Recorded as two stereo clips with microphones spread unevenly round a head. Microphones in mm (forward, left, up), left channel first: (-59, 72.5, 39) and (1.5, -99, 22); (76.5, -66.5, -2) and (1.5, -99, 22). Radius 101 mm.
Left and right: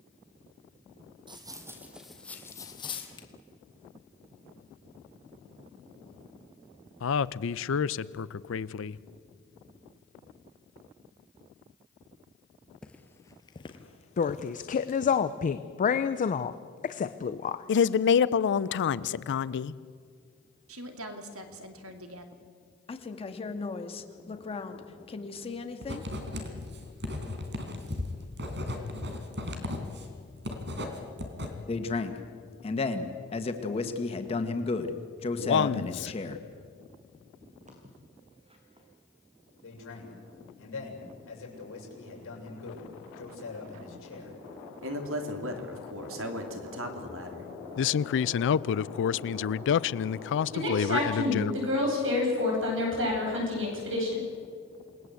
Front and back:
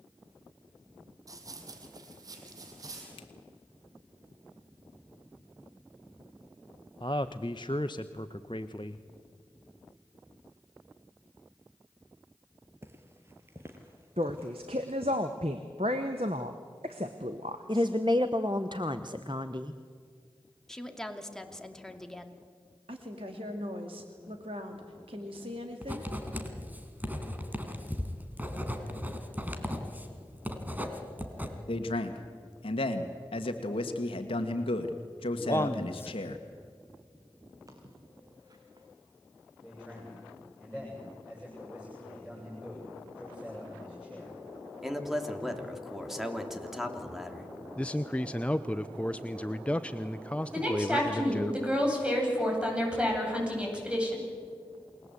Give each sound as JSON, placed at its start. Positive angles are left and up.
{"t": 1.3, "sound": "running footsteps", "azimuth_deg": -135, "distance_m": 3.0}
{"t": 3.2, "sound": "a finger snap", "azimuth_deg": 40, "distance_m": 1.6}
{"t": 7.0, "sound": "a man speaking", "azimuth_deg": 95, "distance_m": 0.6}
{"t": 12.8, "sound": "footsteps", "azimuth_deg": -170, "distance_m": 1.8}
{"t": 14.2, "sound": "a woman speaking", "azimuth_deg": 160, "distance_m": 0.9}
{"t": 17.7, "sound": "a woman speaking", "azimuth_deg": 135, "distance_m": 0.8}
{"t": 20.7, "sound": "a woman speaking", "azimuth_deg": -65, "distance_m": 2.5}
{"t": 22.9, "sound": "a woman speaking", "azimuth_deg": 170, "distance_m": 2.5}
{"t": 25.8, "sound": "writing", "azimuth_deg": -95, "distance_m": 3.0}
{"t": 31.7, "sound": "a man speaking", "azimuth_deg": 45, "distance_m": 1.7}
{"t": 35.4, "sound": "a man speaking", "azimuth_deg": 85, "distance_m": 0.8}
{"t": 37.7, "sound": "footsteps", "azimuth_deg": -120, "distance_m": 5.0}
{"t": 39.6, "sound": "a man speaking", "azimuth_deg": 115, "distance_m": 7.5}
{"t": 44.8, "sound": "a man speaking", "azimuth_deg": -70, "distance_m": 3.0}
{"t": 47.8, "sound": "a man speaking", "azimuth_deg": 95, "distance_m": 0.5}
{"t": 50.5, "sound": "a woman speaking", "azimuth_deg": -80, "distance_m": 10.0}